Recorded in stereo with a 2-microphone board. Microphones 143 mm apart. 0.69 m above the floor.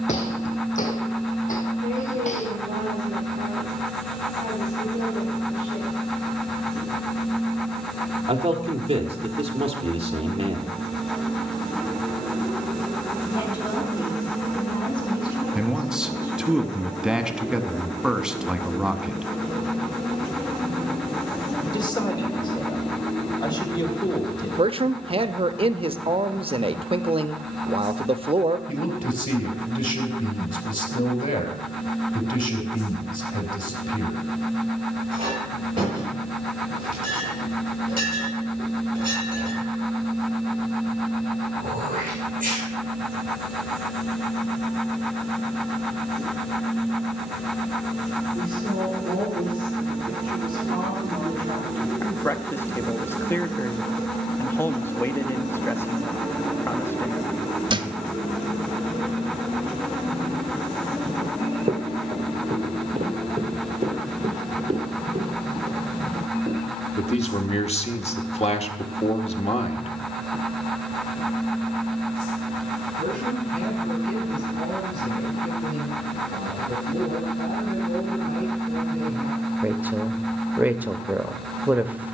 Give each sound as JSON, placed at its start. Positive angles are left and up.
{"t": 0.1, "sound": "footsteps", "side_deg": 55, "distance_m": 2.5}
{"t": 1.8, "sound": "a woman speaking", "side_deg": -50, "distance_m": 9.0}
{"t": 8.3, "sound": "a man speaking", "side_deg": -40, "distance_m": 1.6}
{"t": 13.3, "sound": "a woman speaking", "side_deg": 30, "distance_m": 5.0}
{"t": 15.6, "sound": "a man speaking", "side_deg": -5, "distance_m": 1.0}
{"t": 21.7, "sound": "a man speaking", "side_deg": 30, "distance_m": 2.0}
{"t": 24.6, "sound": "a man speaking", "side_deg": -40, "distance_m": 0.6}
{"t": 28.7, "sound": "a man speaking", "side_deg": 70, "distance_m": 2.5}
{"t": 35.1, "sound": "a clink", "side_deg": -40, "distance_m": 9.5}
{"t": 41.6, "sound": "throat clearing", "side_deg": -75, "distance_m": 9.5}
{"t": 48.4, "sound": "a woman speaking", "side_deg": -40, "distance_m": 9.5}
{"t": 52.0, "sound": "a man speaking", "side_deg": 15, "distance_m": 0.5}
{"t": 57.7, "sound": "a thud", "side_deg": -35, "distance_m": 0.7}
{"t": 61.2, "sound": "running footsteps", "side_deg": -50, "distance_m": 1.1}
{"t": 67.0, "sound": "a man speaking", "side_deg": 50, "distance_m": 1.3}
{"t": 73.0, "sound": "a man speaking", "side_deg": -65, "distance_m": 7.5}
{"t": 79.6, "sound": "a woman speaking", "side_deg": -10, "distance_m": 0.5}